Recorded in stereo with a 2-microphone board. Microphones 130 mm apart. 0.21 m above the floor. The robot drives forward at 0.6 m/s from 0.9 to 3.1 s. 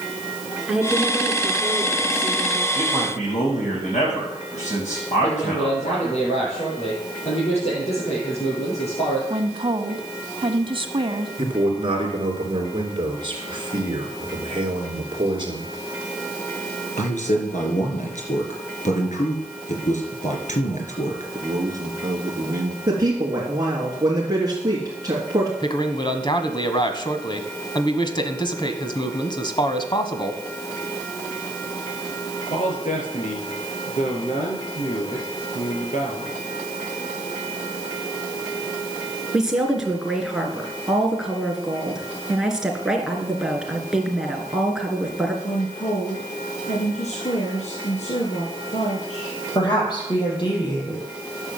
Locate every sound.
0.7 s a woman speaking: 5° right (ahead or behind), 3 m
2.8 s a man speaking: 60° left (ahead or behind), 8 m; by 6.2 s 65° left (ahead or behind), 8 m
5.2 s a man speaking: 50° left (ahead or behind), 5 m
9.3 s a woman speaking: 40° right (ahead or behind), 1.2 m
11.4 s a man speaking: 35° right (ahead or behind), 3.5 m
17.0 s a man speaking: 65° left (ahead or behind), 3 m
21.3 s a man speaking: 25° right (ahead or behind), 3 m
22.9 s a woman speaking: 25° right (ahead or behind), 3 m
25.6 s a man speaking: 35° left (ahead or behind), 1.2 m
32.5 s a man speaking: 70° left (ahead or behind), 4 m
39.3 s a woman speaking: 5° right (ahead or behind), 2.5 m
45.4 s a woman speaking: 55° left (ahead or behind), 2 m
49.5 s a woman speaking: 30° left (ahead or behind), 6 m